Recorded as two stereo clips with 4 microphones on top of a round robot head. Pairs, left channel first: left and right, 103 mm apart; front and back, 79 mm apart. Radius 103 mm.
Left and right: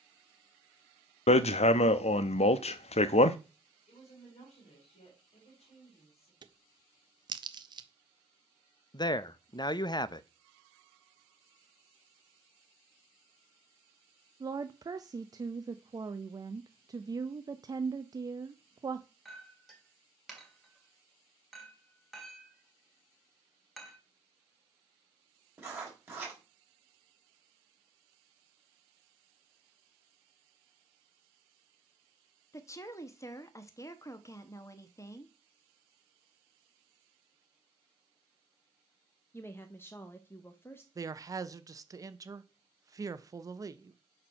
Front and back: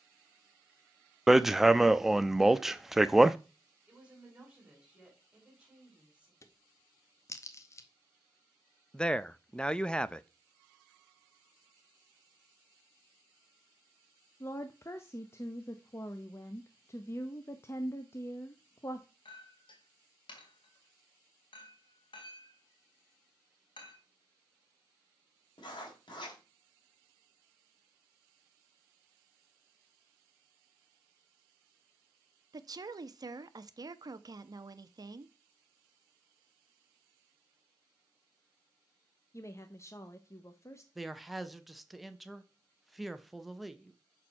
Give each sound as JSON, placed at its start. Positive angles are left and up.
{"t": 1.3, "sound": "hammering", "azimuth_deg": 95, "distance_m": 0.6}
{"t": 3.9, "sound": "a woman speaking", "azimuth_deg": 110, "distance_m": 5.0}
{"t": 6.4, "sound": "a crack", "azimuth_deg": -50, "distance_m": 0.8}
{"t": 8.9, "sound": "a man speaking", "azimuth_deg": 75, "distance_m": 0.7}
{"t": 14.4, "sound": "a woman speaking", "azimuth_deg": -45, "distance_m": 0.7}
{"t": 19.2, "sound": "a clink", "azimuth_deg": -5, "distance_m": 2.5}
{"t": 25.6, "sound": "writing", "azimuth_deg": -25, "distance_m": 4.5}
{"t": 32.5, "sound": "a woman speaking", "azimuth_deg": 150, "distance_m": 1.0}
{"t": 39.3, "sound": "a woman speaking", "azimuth_deg": 30, "distance_m": 1.2}
{"t": 41.0, "sound": "a man speaking", "azimuth_deg": -90, "distance_m": 0.9}